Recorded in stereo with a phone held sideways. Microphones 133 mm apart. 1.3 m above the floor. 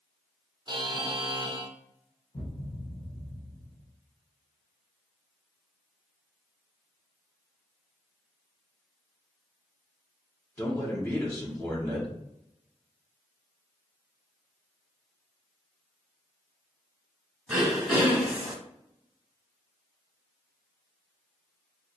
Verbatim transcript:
Don't let him beat a subordinate.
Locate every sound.
0.7 s a buzzer: 35° right (ahead or behind), 0.6 m
2.3 s a thud: 60° left (ahead or behind), 2.5 m
10.6 s a man speaking: 25° left (ahead or behind), 2 m
17.5 s throat clearing: 5° right (ahead or behind), 1.3 m